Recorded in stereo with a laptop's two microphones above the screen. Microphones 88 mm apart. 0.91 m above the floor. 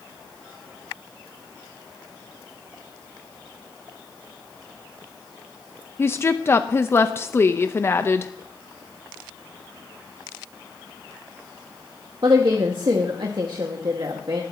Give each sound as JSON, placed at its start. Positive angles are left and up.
{"t": 6.0, "sound": "a woman speaking", "side_deg": 30, "distance_m": 0.5}
{"t": 12.2, "sound": "a woman speaking", "side_deg": -55, "distance_m": 1.4}